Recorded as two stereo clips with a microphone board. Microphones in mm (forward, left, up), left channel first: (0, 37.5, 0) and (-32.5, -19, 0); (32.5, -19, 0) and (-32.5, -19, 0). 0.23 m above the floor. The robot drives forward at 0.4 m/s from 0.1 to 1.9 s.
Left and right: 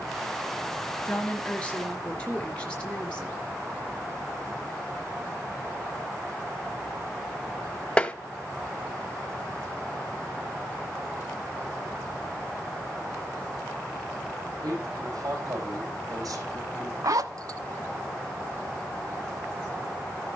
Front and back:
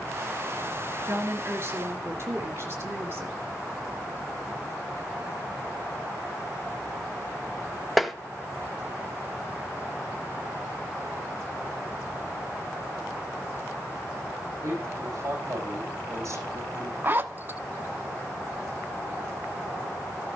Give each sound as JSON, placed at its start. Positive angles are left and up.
{"t": 1.1, "sound": "a woman speaking", "azimuth_deg": 125, "distance_m": 3.0}
{"t": 8.0, "sound": "tapping", "azimuth_deg": 85, "distance_m": 0.8}
{"t": 14.6, "sound": "a man speaking", "azimuth_deg": -140, "distance_m": 9.0}
{"t": 17.0, "sound": "a zipper", "azimuth_deg": -125, "distance_m": 0.7}